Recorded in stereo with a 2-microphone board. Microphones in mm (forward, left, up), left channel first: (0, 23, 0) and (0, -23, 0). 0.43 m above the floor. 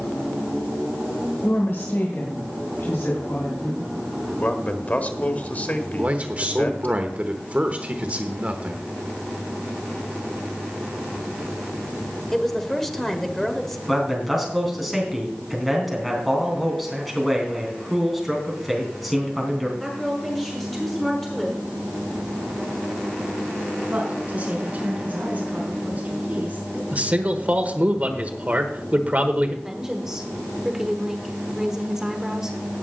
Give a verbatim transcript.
You are mistaken, she said quietly. Well, then thus close to safety. The lights were so bright that at first he could see nothing. It was the first time the girl had... To have been thus close to safety, and then to have all hope snatched away by a cruel stroke of fate that seemed unendurable. After all things, she's too smart to live. But, to say he turned his eyes upon the cloister keys. A single false move on his part would probably... Vengeance, repeated Link, raising his eyebrows.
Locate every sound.
1.4 s a woman speaking: 45° left (ahead or behind), 1.4 m; by 3.9 s 75° left (ahead or behind), 4 m
4.4 s a man speaking: 40° left (ahead or behind), 1.3 m
5.9 s a man speaking: 30° right (ahead or behind), 1.0 m
12.3 s a woman speaking: 10° left (ahead or behind), 1.4 m
13.9 s a man speaking: centre (ahead or behind), 3.5 m
19.8 s a woman speaking: 5° left (ahead or behind), 5 m
23.9 s a woman speaking: 35° right (ahead or behind), 4.5 m
26.9 s a man speaking: 35° right (ahead or behind), 1.3 m
29.6 s a woman speaking: 10° right (ahead or behind), 1.1 m